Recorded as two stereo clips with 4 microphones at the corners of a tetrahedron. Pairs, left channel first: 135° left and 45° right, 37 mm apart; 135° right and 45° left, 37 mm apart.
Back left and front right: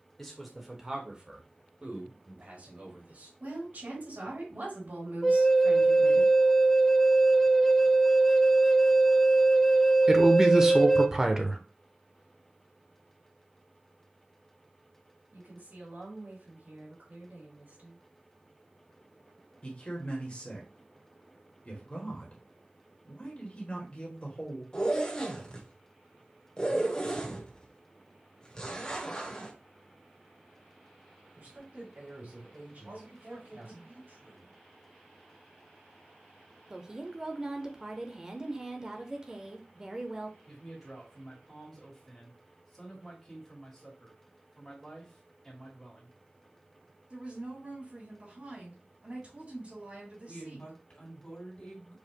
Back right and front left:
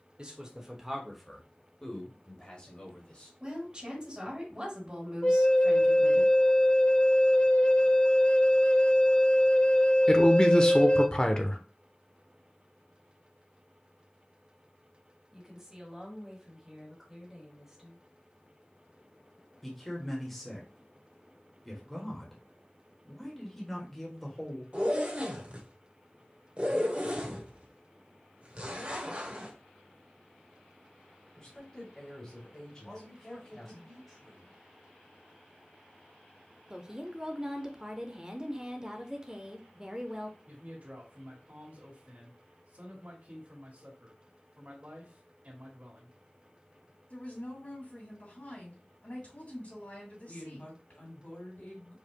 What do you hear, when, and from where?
0.2 s a man speaking: 65° left, 1.3 m; by 3.3 s 75° right, 2.5 m
3.4 s a woman speaking: 20° right, 3 m
5.2 s a flute: 150° right, 0.5 m
10.1 s a man speaking: 105° right, 0.8 m
15.3 s a woman speaking: 35° right, 2.5 m
19.6 s a man speaking: 140° left, 1.5 m
24.7 s a zipper: 80° left, 1.3 m
31.4 s a woman speaking: 65° right, 2.5 m
32.9 s a man speaking: 45° right, 2.5 m
36.7 s a woman speaking: 5° left, 0.8 m
40.5 s a man speaking: 55° left, 1.7 m
47.1 s a woman speaking: 95° right, 3 m
50.3 s a woman speaking: 170° right, 3 m